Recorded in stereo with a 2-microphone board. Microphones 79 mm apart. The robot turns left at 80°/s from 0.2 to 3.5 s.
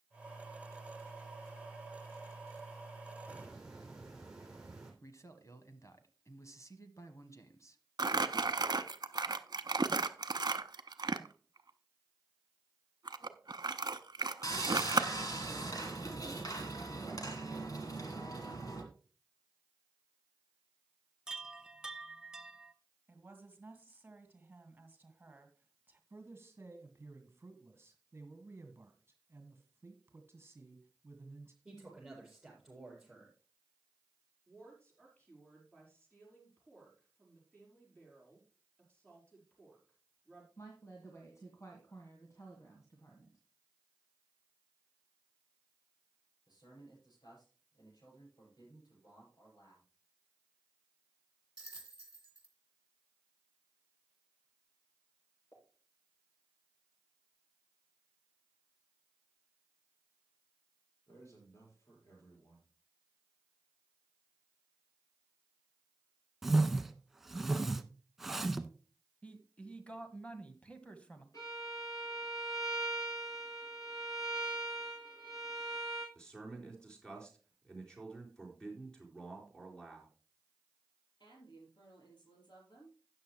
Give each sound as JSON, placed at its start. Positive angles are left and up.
{"t": 3.3, "sound": "a hiss", "side_deg": -30, "distance_m": 2.5}
{"t": 5.0, "sound": "a man speaking", "side_deg": 40, "distance_m": 1.2}
{"t": 8.0, "sound": "crumpling", "side_deg": -60, "distance_m": 0.7}
{"t": 14.4, "sound": "sawing", "side_deg": 50, "distance_m": 2.5}
{"t": 21.3, "sound": "a chime", "side_deg": -10, "distance_m": 0.6}
{"t": 23.1, "sound": "a woman speaking", "side_deg": -20, "distance_m": 2.0}
{"t": 26.1, "sound": "a man speaking", "side_deg": -30, "distance_m": 1.9}
{"t": 31.6, "sound": "a man speaking", "side_deg": 0, "distance_m": 5.0}
{"t": 34.5, "sound": "a woman speaking", "side_deg": 20, "distance_m": 5.0}
{"t": 40.6, "sound": "a woman speaking", "side_deg": 40, "distance_m": 2.0}
{"t": 46.5, "sound": "a man speaking", "side_deg": 55, "distance_m": 8.5}
{"t": 51.6, "sound": "a bell", "side_deg": -10, "distance_m": 3.0}
{"t": 55.5, "sound": "a pop", "side_deg": 55, "distance_m": 9.0}
{"t": 61.1, "sound": "a man speaking", "side_deg": 40, "distance_m": 6.0}
{"t": 66.4, "sound": "a whoosh", "side_deg": -5, "distance_m": 0.7}
{"t": 69.2, "sound": "a man speaking", "side_deg": 15, "distance_m": 1.3}
{"t": 71.3, "sound": "a violin", "side_deg": 50, "distance_m": 8.0}
{"t": 76.2, "sound": "a man speaking", "side_deg": 10, "distance_m": 4.0}
{"t": 81.2, "sound": "a woman speaking", "side_deg": 70, "distance_m": 5.5}